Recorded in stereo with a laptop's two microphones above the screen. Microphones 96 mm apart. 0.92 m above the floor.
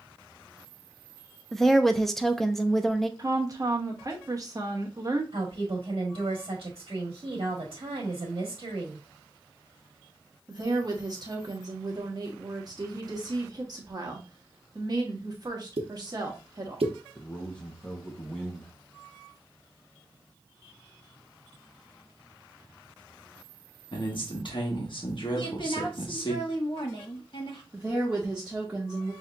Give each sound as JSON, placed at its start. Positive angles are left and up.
{"t": 1.5, "sound": "a woman speaking", "side_deg": 0, "distance_m": 0.7}
{"t": 3.2, "sound": "a woman speaking", "side_deg": -40, "distance_m": 0.9}
{"t": 5.3, "sound": "a woman speaking", "side_deg": -60, "distance_m": 1.4}
{"t": 10.5, "sound": "a woman speaking", "side_deg": -45, "distance_m": 1.1}
{"t": 15.8, "sound": "a pop", "side_deg": -80, "distance_m": 0.8}
{"t": 17.1, "sound": "a man speaking", "side_deg": 15, "distance_m": 1.0}
{"t": 23.9, "sound": "a man speaking", "side_deg": 55, "distance_m": 1.4}
{"t": 25.4, "sound": "a woman speaking", "side_deg": 60, "distance_m": 1.8}
{"t": 27.7, "sound": "a woman speaking", "side_deg": -15, "distance_m": 1.3}